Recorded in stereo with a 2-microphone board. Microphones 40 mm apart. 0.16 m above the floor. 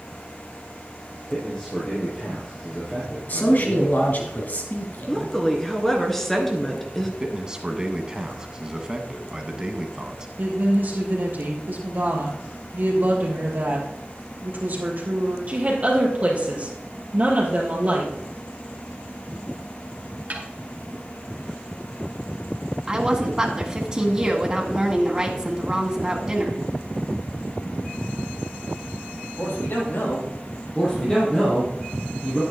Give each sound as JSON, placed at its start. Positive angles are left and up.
{"t": 1.3, "sound": "a man speaking", "side_deg": 15, "distance_m": 4.0}
{"t": 3.3, "sound": "a man speaking", "side_deg": 50, "distance_m": 2.5}
{"t": 5.1, "sound": "a woman speaking", "side_deg": 5, "distance_m": 2.0}
{"t": 7.2, "sound": "a man speaking", "side_deg": -20, "distance_m": 1.1}
{"t": 10.4, "sound": "a woman speaking", "side_deg": -55, "distance_m": 4.0}
{"t": 15.5, "sound": "a woman speaking", "side_deg": -40, "distance_m": 4.0}
{"t": 20.3, "sound": "a snare drum", "side_deg": -40, "distance_m": 2.5}
{"t": 22.9, "sound": "a woman speaking", "side_deg": -20, "distance_m": 1.5}
{"t": 29.4, "sound": "a man speaking", "side_deg": 70, "distance_m": 5.5}
{"t": 30.8, "sound": "a man speaking", "side_deg": 15, "distance_m": 4.5}